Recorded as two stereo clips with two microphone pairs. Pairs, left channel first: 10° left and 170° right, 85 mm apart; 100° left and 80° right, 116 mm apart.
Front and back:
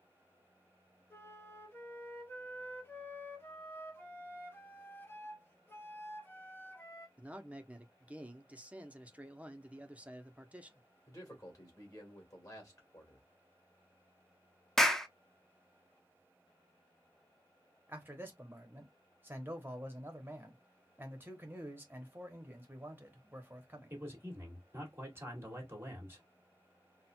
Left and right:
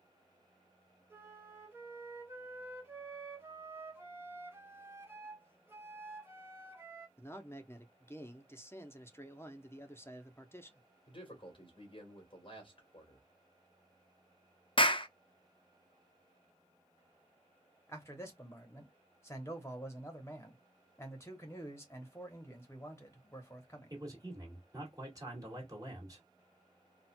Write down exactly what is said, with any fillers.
The non-magnetic gain descends in a straight line to the other side of the partition. The difficulties begin with the last quarter. After this bombardment, Sandoval was another man, and the two canoes and four Indians we wanted were forthcoming. It was evening, not quite time to light the lamps.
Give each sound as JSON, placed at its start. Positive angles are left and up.
{"t": 1.1, "sound": "a flute", "azimuth_deg": -30, "distance_m": 1.1}
{"t": 7.2, "sound": "a man speaking", "azimuth_deg": 135, "distance_m": 0.7}
{"t": 11.1, "sound": "a man speaking", "azimuth_deg": 60, "distance_m": 2.0}
{"t": 14.8, "sound": "a clap", "azimuth_deg": 90, "distance_m": 0.6}
{"t": 17.9, "sound": "a man speaking", "azimuth_deg": 145, "distance_m": 1.0}
{"t": 23.9, "sound": "a man speaking", "azimuth_deg": -120, "distance_m": 1.7}